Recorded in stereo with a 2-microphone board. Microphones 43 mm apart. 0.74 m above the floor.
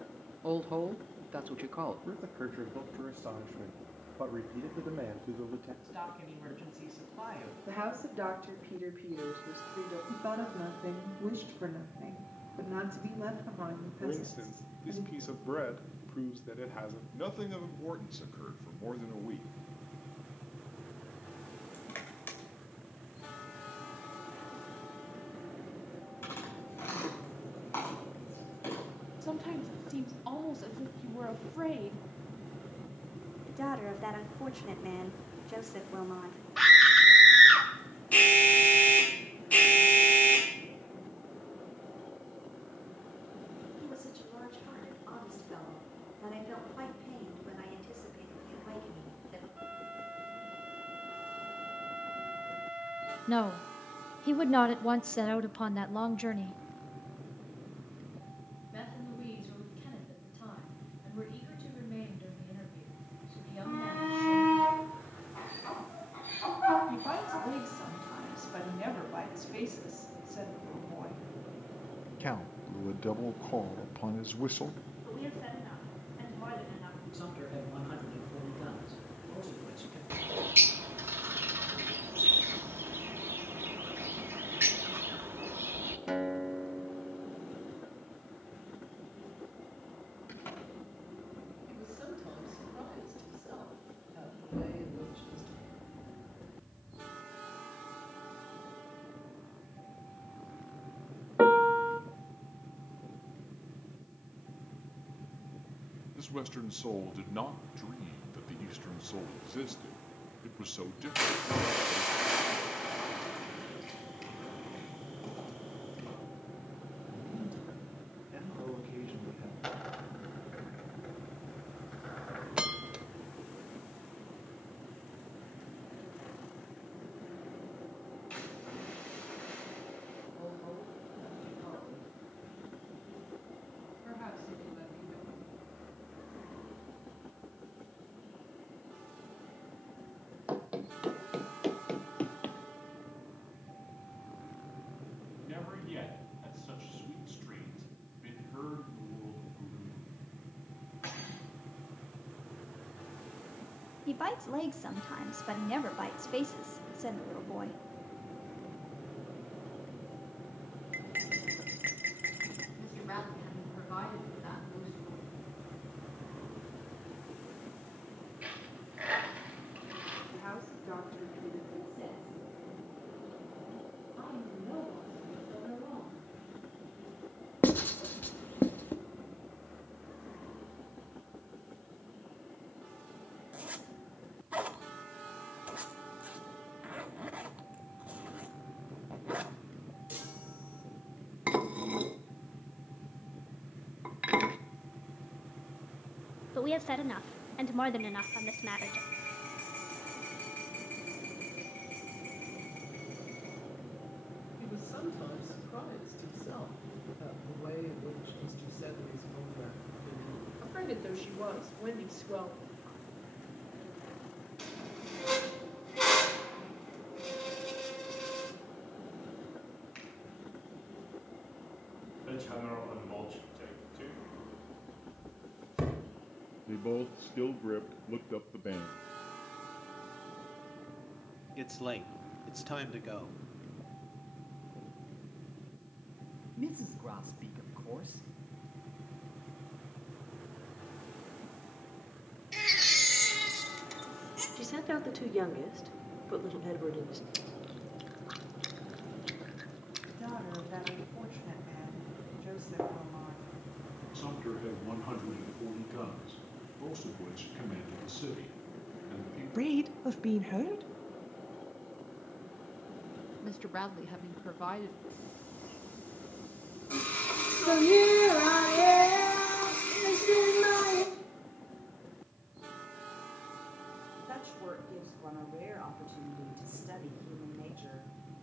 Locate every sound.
0.4 s a woman speaking: 35° right (ahead or behind), 0.9 m
2.0 s a man speaking: 60° right (ahead or behind), 1.0 m
5.8 s a woman speaking: 15° right (ahead or behind), 5.5 m
7.7 s a woman speaking: 55° right (ahead or behind), 1.7 m
10.1 s a woman speaking: 60° right (ahead or behind), 1.9 m
14.0 s a man speaking: 30° left (ahead or behind), 1.1 m
17.1 s a man speaking: 10° left (ahead or behind), 1.3 m
21.7 s crushing: 55° left (ahead or behind), 2.5 m
26.2 s chewing: 75° left (ahead or behind), 5.5 m
29.2 s a woman speaking: 5° right (ahead or behind), 1.9 m
33.5 s a woman speaking: 10° right (ahead or behind), 1.6 m
36.6 s a scream: centre (ahead or behind), 1.1 m
38.1 s an alarm: 35° left (ahead or behind), 3.5 m
43.8 s a woman speaking: 20° left (ahead or behind), 7 m
49.6 s a flute: 30° right (ahead or behind), 1.1 m
53.3 s a woman speaking: 25° left (ahead or behind), 0.6 m
58.7 s a woman speaking: 30° left (ahead or behind), 4.5 m
63.6 s a shout: 50° left (ahead or behind), 6.5 m
66.9 s a woman speaking: 15° left (ahead or behind), 5.5 m
72.2 s a man speaking: 40° left (ahead or behind), 0.6 m
75.0 s a woman speaking: 40° left (ahead or behind), 6 m
77.1 s a man speaking: 10° left (ahead or behind), 8 m
80.1 s a bird: 65° right (ahead or behind), 0.6 m
86.1 s a guitar: 15° right (ahead or behind), 0.7 m
90.3 s a crack: 65° left (ahead or behind), 6 m
91.7 s a woman speaking: 10° right (ahead or behind), 5 m
94.5 s an explosion: 50° left (ahead or behind), 8.5 m
101.4 s a piano: 40° right (ahead or behind), 0.9 m
106.2 s a man speaking: 10° right (ahead or behind), 1.1 m
111.2 s a splash: 5° right (ahead or behind), 7.5 m
117.1 s a man speaking: 35° right (ahead or behind), 3 m
119.6 s a dropped coin: 15° left (ahead or behind), 1.9 m
122.6 s a bell: 25° right (ahead or behind), 0.6 m
128.3 s a splash: 30° left (ahead or behind), 4.5 m
130.4 s a woman speaking: 45° left (ahead or behind), 6 m
134.0 s a woman speaking: 25° left (ahead or behind), 5.5 m
140.5 s running footsteps: 35° right (ahead or behind), 1.3 m; by 142.6 s 45° left (ahead or behind), 1.0 m
145.4 s a man speaking: 5° right (ahead or behind), 6.5 m
151.0 s cutlery clinking: 80° left, 6 m
154.1 s a woman speaking: 15° left (ahead or behind), 1.2 m
160.9 s cutlery clinking: 50° right (ahead or behind), 0.5 m
162.8 s a woman speaking: 35° left (ahead or behind), 8 m
168.4 s a dropped coin: 30° right (ahead or behind), 4.5 m
170.3 s a woman speaking: 35° left (ahead or behind), 8 m
171.7 s a woman speaking: 30° left (ahead or behind), 9 m
177.6 s writing: 50° left (ahead or behind), 1.0 m
183.5 s a zipper: 35° right (ahead or behind), 0.9 m
190.1 s a chime: 40° right (ahead or behind), 1.7 m
191.5 s dishes clattering: 35° right (ahead or behind), 0.6 m
196.6 s a woman speaking: 20° left (ahead or behind), 0.6 m
198.0 s cutlery clinking: 40° left (ahead or behind), 9 m
204.6 s a woman speaking: 65° left (ahead or behind), 4 m
210.6 s a woman speaking: 10° right (ahead or behind), 3.5 m
214.6 s a squeak: 10° left (ahead or behind), 3 m
219.9 s a finger snap: 25° left (ahead or behind), 7.5 m
222.3 s hammering: 5° right (ahead or behind), 6.5 m
226.7 s a man speaking: 50° left (ahead or behind), 0.6 m
231.6 s a man speaking: 10° left (ahead or behind), 1.0 m
236.6 s a man speaking: 40° right (ahead or behind), 1.1 m
242.5 s a baby crying: centre (ahead or behind), 1.8 m
244.6 s a woman speaking: centre (ahead or behind), 1.7 m
247.3 s chewing: 10° right (ahead or behind), 0.8 m
250.1 s a woman speaking: 25° right (ahead or behind), 5 m
252.8 s a gunshot: 35° right (ahead or behind), 1.9 m
254.1 s a man speaking: 10° left (ahead or behind), 6.5 m
259.6 s a woman speaking: centre (ahead or behind), 0.8 m
263.4 s a woman speaking: 30° left (ahead or behind), 0.6 m
265.1 s singing: 45° left (ahead or behind), 1.6 m
274.3 s a woman speaking: 50° right (ahead or behind), 2 m